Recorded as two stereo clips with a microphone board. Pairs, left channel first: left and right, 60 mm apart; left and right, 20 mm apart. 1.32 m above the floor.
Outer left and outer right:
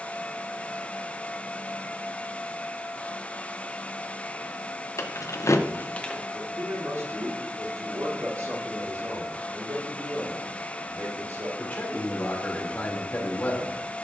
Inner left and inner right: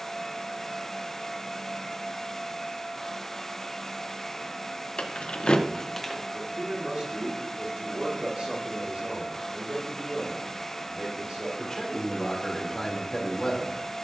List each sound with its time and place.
5.0 s keys jangling: 55° left (ahead or behind), 0.8 m; by 6.2 s 5° left (ahead or behind), 0.8 m
6.3 s a man speaking: 65° right (ahead or behind), 3 m
11.6 s a man speaking: 25° left (ahead or behind), 2.5 m